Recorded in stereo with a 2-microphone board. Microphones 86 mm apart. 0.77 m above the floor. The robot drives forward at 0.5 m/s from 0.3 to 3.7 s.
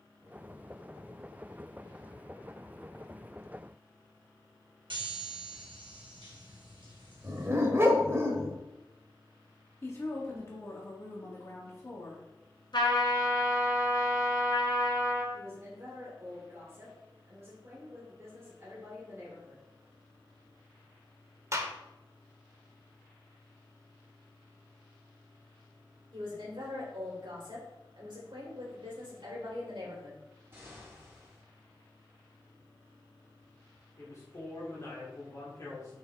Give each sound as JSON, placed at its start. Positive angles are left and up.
{"t": 4.9, "sound": "a chime", "side_deg": -80, "distance_m": 2.5}
{"t": 7.2, "sound": "a dog barking", "side_deg": -30, "distance_m": 0.9}
{"t": 9.8, "sound": "a woman speaking", "side_deg": 35, "distance_m": 1.5}
{"t": 12.7, "sound": "a trumpet", "side_deg": 60, "distance_m": 1.9}
{"t": 15.3, "sound": "a woman speaking", "side_deg": -35, "distance_m": 2.0}
{"t": 21.5, "sound": "a gunshot", "side_deg": -35, "distance_m": 0.7}
{"t": 26.1, "sound": "a woman speaking", "side_deg": -70, "distance_m": 2.5}
{"t": 30.5, "sound": "an explosion", "side_deg": -25, "distance_m": 3.5}
{"t": 34.0, "sound": "a man speaking", "side_deg": 40, "distance_m": 2.5}